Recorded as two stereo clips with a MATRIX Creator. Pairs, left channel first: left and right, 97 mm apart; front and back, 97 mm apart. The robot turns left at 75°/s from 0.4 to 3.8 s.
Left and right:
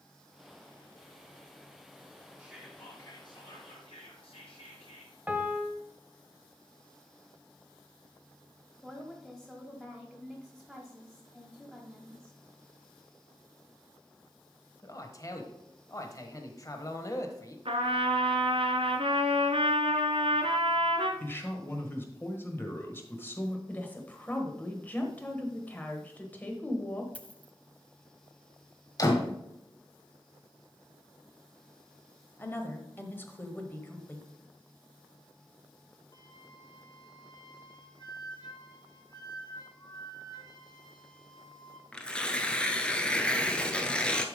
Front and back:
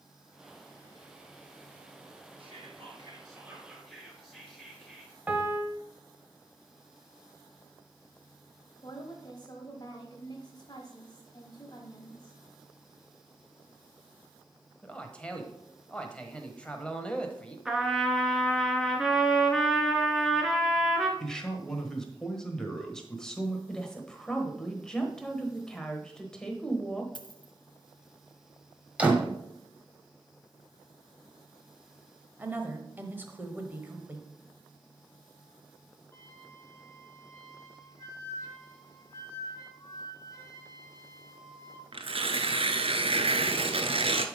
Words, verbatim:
Boil with this a little bag and mix the spices and two onions. But I tell you, I'd take any trouble on earth for you. He shot one of his poisoned arrows with so much... Vanessa probably jumped out of the carriage to take a walk. Another, and this clue would be complete.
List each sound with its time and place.
2.4 s whispering: 170° right, 4 m; by 5.2 s 85° left, 4 m
5.3 s a piano: 135° right, 0.8 m
8.8 s a woman speaking: 5° left, 1.3 m
14.8 s a man speaking: 70° left, 1.2 m
17.6 s a trumpet: 95° right, 1.1 m
21.2 s a man speaking: 70° left, 1.2 m
23.7 s a woman speaking: 65° left, 1.1 m
27.1 s a dropped coin: 15° left, 0.7 m
29.0 s a door slam: 110° left, 1.3 m
32.4 s a woman speaking: 130° left, 1.0 m
36.1 s a flute: 55° left, 1.6 m
41.9 s tearing paper: 170° left, 0.8 m